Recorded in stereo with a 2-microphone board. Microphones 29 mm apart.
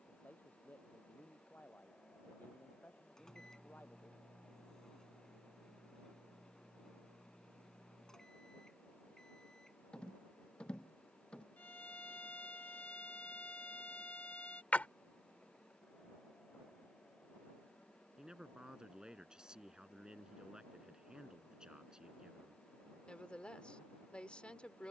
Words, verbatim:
The place was lit in a gloomy twilight that gave an impression of indescribable He never bothered later to see how the men he'd elected had handled the jobs he had given them. Nevertheless, they sent a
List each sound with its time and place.
0.1 s a man speaking: 85° left
3.2 s a microwave: 25° left (ahead or behind)
9.9 s a rattle: 40° left (ahead or behind)
11.6 s a violin: 75° left (ahead or behind)
14.7 s a splash: 65° left (ahead or behind)
18.2 s a man speaking: 30° right (ahead or behind)
23.1 s a woman speaking: 40° left (ahead or behind)